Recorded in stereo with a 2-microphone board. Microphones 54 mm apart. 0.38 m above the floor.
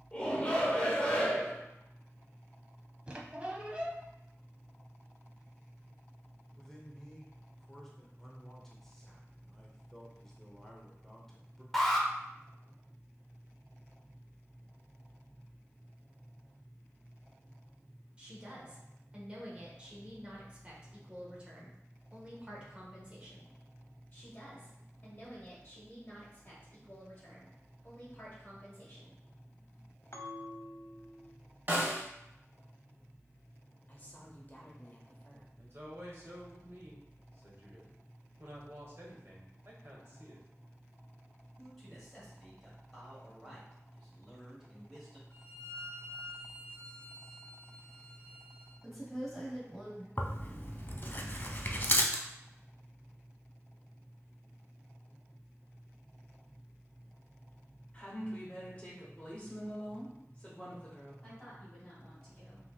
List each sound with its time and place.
0.1 s a shout: 20° left (ahead or behind), 1.1 m
3.1 s a squeak: 20° right (ahead or behind), 0.6 m
6.6 s a man speaking: 5° left (ahead or behind), 0.8 m
11.7 s an alarm: 5° left (ahead or behind), 0.8 m
18.2 s a woman speaking: 20° right (ahead or behind), 1.3 m
24.1 s a woman speaking: 35° left (ahead or behind), 1.4 m
30.1 s a bell: 50° left (ahead or behind), 0.6 m
31.7 s a snare drum: 35° right (ahead or behind), 1.2 m
33.9 s a woman speaking: 35° left (ahead or behind), 1.0 m
35.6 s a woman speaking: 50° right (ahead or behind), 1.5 m
41.6 s a man speaking: 5° right (ahead or behind), 2 m
45.3 s a violin: 15° left (ahead or behind), 2.0 m
48.8 s a woman speaking: centre (ahead or behind), 1.8 m
50.2 s tearing paper: 40° left (ahead or behind), 0.5 m
52.1 s chewing: 30° right (ahead or behind), 0.8 m
57.9 s a woman speaking: 25° left (ahead or behind), 1.2 m
61.2 s a woman speaking: 5° left (ahead or behind), 2 m